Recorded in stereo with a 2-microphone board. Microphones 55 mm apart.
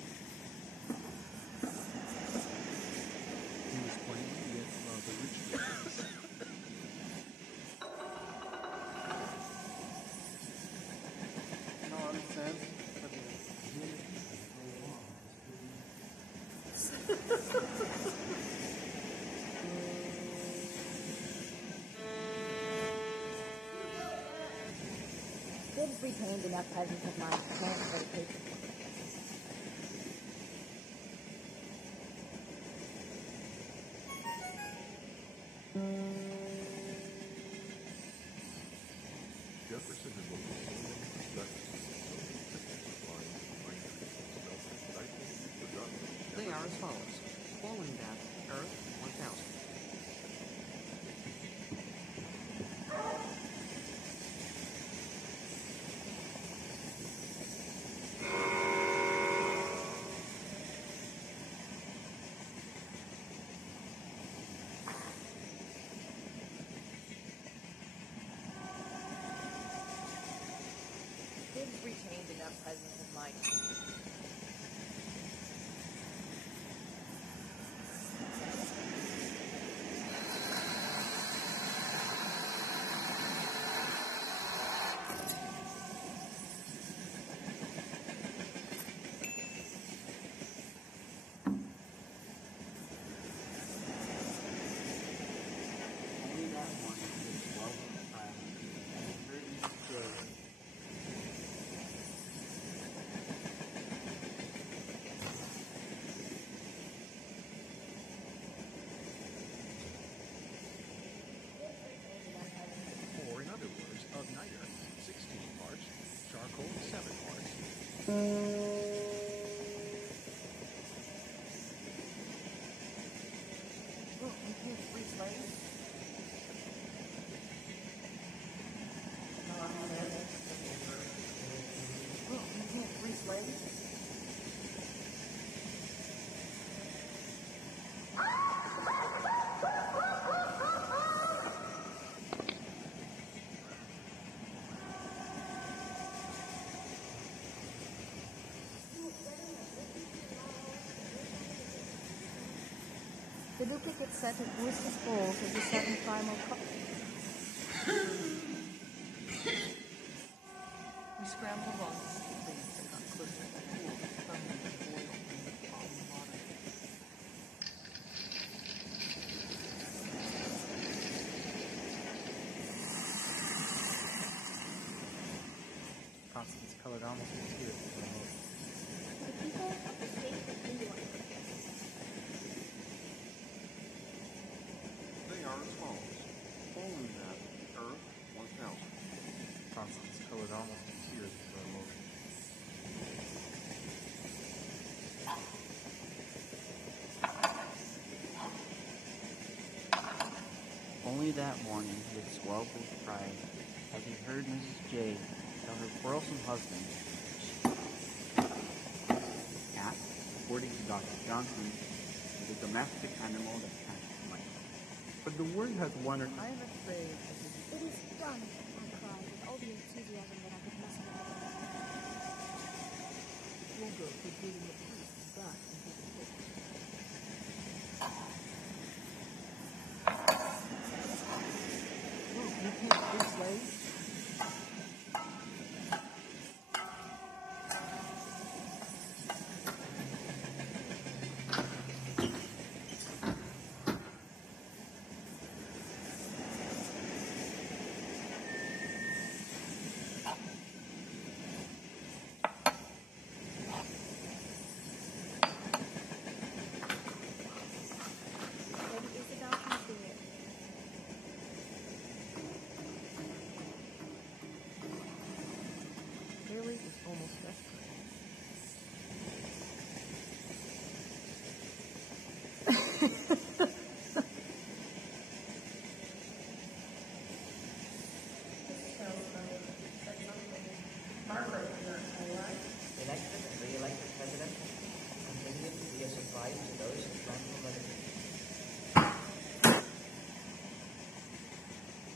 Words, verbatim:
He was playing with uh, the Rich Boys. No, I understand. Good as retained enough presence of mind to transfer the paper. Jefferson is one of the only perspectives They are as follows. Falling depth, Earth, one thousand. Gibbs retained enough presence of mind. Or in other words, of niter, sixteen parts, charcoal, seven parts. Look, we can't free slaves. No, I'm not there. Look, we can't free slaves. The duplicate set of Brewster's balls of the seven primal copies. We scrambled along the steep banks and got closer to the pool, foaming and boiled in the falling water. Constance colored almost in tears. To the people of the state of New York. They are as follows. Following that, Earth, one thousand. Constance colored almost in tears with her emotion. Only that morning he had swelled with pride as he heard Missus J tell her quarrelsome husband that, according to Doctor Johnson, is a domestic animal that can't fight. But the word has wandered. I am afraid that it is done, I cried with all the enthusiasm that I could muster. We'll go for getting the priest back into the pit. Look, you can't free slaves. Really is almost desperate. Margaret, elected and re-elected president continue to be a surprise to those who plan to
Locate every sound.
0.9 s hammering: 65° left (ahead or behind), 6.5 m
3.7 s a man speaking: 45° right (ahead or behind), 0.6 m
5.5 s a cough: 20° left (ahead or behind), 0.7 m
7.8 s dishes clattering: 5° right (ahead or behind), 9 m
11.8 s a man speaking: 50° right (ahead or behind), 2.5 m
13.6 s a man speaking: 25° left (ahead or behind), 10 m
16.7 s a giggle: 45° left (ahead or behind), 1.9 m
19.6 s a guitar: 5° right (ahead or behind), 3 m
21.9 s a violin: centre (ahead or behind), 0.9 m
23.7 s a child speaking: 50° right (ahead or behind), 7 m
25.8 s a woman speaking: 85° right, 0.8 m
27.3 s a crack: 80° right, 1.0 m
34.1 s a ringtone: 70° left (ahead or behind), 1.6 m
35.8 s a guitar: 45° left (ahead or behind), 0.6 m
39.7 s a man speaking: 25° right (ahead or behind), 1.6 m
46.3 s a man speaking: centre (ahead or behind), 1.1 m
51.2 s footsteps: 40° right (ahead or behind), 2.5 m; by 52.8 s 50° right (ahead or behind), 1.9 m
52.9 s a dog barking: 80° right, 6.5 m
58.2 s a car horn: 45° right (ahead or behind), 8 m
64.9 s a clap: 80° right, 9 m
71.5 s a woman speaking: 5° left (ahead or behind), 1.6 m
73.4 s a bell: 50° left (ahead or behind), 1.5 m
80.1 s sawing: 80° right, 5 m
85.0 s tearing paper: 55° left (ahead or behind), 2.5 m
89.2 s a bicycle bell: 15° left (ahead or behind), 2 m
91.5 s knocking: centre (ahead or behind), 0.9 m
96.2 s a man speaking: 25° left (ahead or behind), 4 m
99.6 s a crack: 50° right (ahead or behind), 0.7 m
105.2 s a splash: 65° right (ahead or behind), 5.5 m
109.8 s a rattle: 25° left (ahead or behind), 3.5 m
111.6 s a woman speaking: 55° right (ahead or behind), 4.5 m
113.2 s a man speaking: 15° right (ahead or behind), 0.8 m
118.1 s a guitar: 5° right (ahead or behind), 1.7 m
124.2 s a man speaking: 50° right (ahead or behind), 2 m
129.4 s a man speaking: 35° left (ahead or behind), 8.5 m
132.2 s a man speaking: 65° left (ahead or behind), 3 m
138.2 s laughter: 85° left, 0.8 m
142.3 s breathing: 35° right (ahead or behind), 1.9 m
148.9 s a woman speaking: 50° left (ahead or behind), 6.5 m
153.6 s a woman speaking: 55° right (ahead or behind), 1.0 m
155.6 s a gasp: 15° right (ahead or behind), 2.5 m
161.2 s a woman speaking: 5° right (ahead or behind), 2.5 m
167.6 s crumpling: 25° right (ahead or behind), 3 m
172.6 s frying: 55° right (ahead or behind), 1.8 m
176.3 s a man speaking: 75° left (ahead or behind), 0.9 m
179.2 s a woman speaking: 15° right (ahead or behind), 4 m
185.2 s a man speaking: 35° left (ahead or behind), 1.8 m
189.7 s a man speaking: 70° left (ahead or behind), 1.9 m
195.3 s cutlery clinking: 15° left (ahead or behind), 5 m
201.0 s a man speaking: 20° right (ahead or behind), 1.0 m
207.6 s hammering: centre (ahead or behind), 2.5 m
209.8 s a man speaking: 60° left (ahead or behind), 1.4 m
216.4 s a woman speaking: 80° left, 0.7 m
217.7 s a woman speaking: 80° left, 1.0 m
223.6 s a woman speaking: 55° left (ahead or behind), 1.0 m
228.0 s cutlery clinking: 80° right, 4 m
232.3 s a man speaking: 80° left, 0.7 m
234.4 s tapping: 60° left (ahead or behind), 3 m
239.7 s footsteps: 35° left (ahead or behind), 3.5 m; by 244.0 s 15° right (ahead or behind), 3.5 m
243.0 s keys jangling: 40° right (ahead or behind), 7 m
248.4 s a squeak: 35° right (ahead or behind), 2.5 m
250.3 s cutlery clinking: 20° right (ahead or behind), 0.5 m
256.8 s scissors: 15° right (ahead or behind), 1.0 m
258.9 s a woman speaking: 30° right (ahead or behind), 1.6 m
262.4 s keys jangling: 90° right, 9 m
266.5 s a woman speaking: 60° left (ahead or behind), 0.7 m
272.7 s a giggle: 65° right (ahead or behind), 0.7 m
278.7 s a woman speaking: 30° right (ahead or behind), 9 m
283.0 s a man speaking: 25° right (ahead or behind), 4.5 m
289.0 s a door slam: 45° left (ahead or behind), 0.5 m